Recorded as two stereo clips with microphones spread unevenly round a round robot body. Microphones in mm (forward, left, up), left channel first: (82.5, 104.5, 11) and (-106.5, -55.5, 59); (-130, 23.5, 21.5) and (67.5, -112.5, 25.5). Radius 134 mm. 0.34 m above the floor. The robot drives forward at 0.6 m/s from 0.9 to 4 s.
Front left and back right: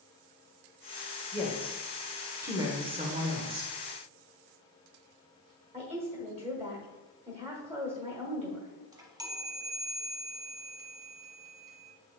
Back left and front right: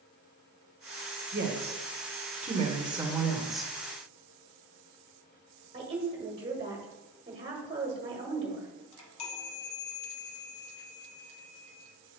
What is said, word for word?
Yes, to marry someone else. I instantly drew back and half closed my own door.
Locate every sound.
1.3 s a woman speaking: 25° right, 1.6 m; by 3.7 s 130° right, 1.3 m
5.7 s a woman speaking: 75° right, 1.5 m
8.9 s a chime: 140° left, 1.3 m